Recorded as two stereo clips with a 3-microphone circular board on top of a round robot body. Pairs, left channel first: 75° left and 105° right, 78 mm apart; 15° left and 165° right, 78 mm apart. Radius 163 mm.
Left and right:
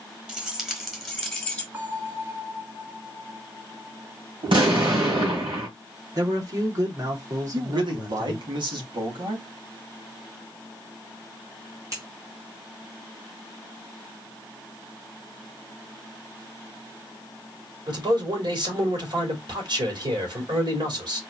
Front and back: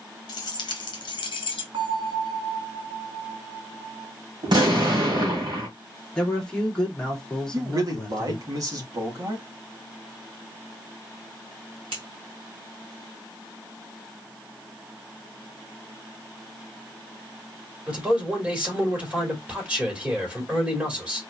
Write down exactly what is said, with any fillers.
There were a few good mouthfuls of milk left. You really like Missus Bogart? But suppose one day someone were to find a potsherd here from early Knossos.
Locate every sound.
0.3 s keys jangling: 25° right, 1.6 m; by 1.6 s straight ahead, 1.0 m
1.7 s a bell: 170° right, 2.5 m
4.4 s an explosion: 125° right, 2 m
6.2 s a man speaking: 65° right, 2.5 m
7.5 s a man speaking: 120° right, 2.5 m
11.9 s scissors: 160° right, 1.1 m
17.9 s a man speaking: 90° right, 3.5 m